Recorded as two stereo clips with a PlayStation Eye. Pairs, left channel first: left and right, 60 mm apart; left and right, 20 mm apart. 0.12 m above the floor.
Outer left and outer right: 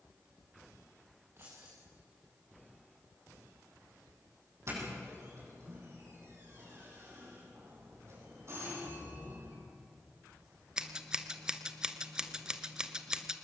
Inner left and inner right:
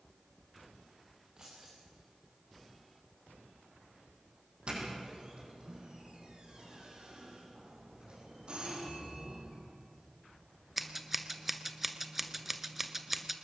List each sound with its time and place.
1.4 s keys jangling: 45° right (ahead or behind), 7 m
4.7 s a doorbell: 50° right (ahead or behind), 7 m
10.8 s scissors: 10° right (ahead or behind), 1.2 m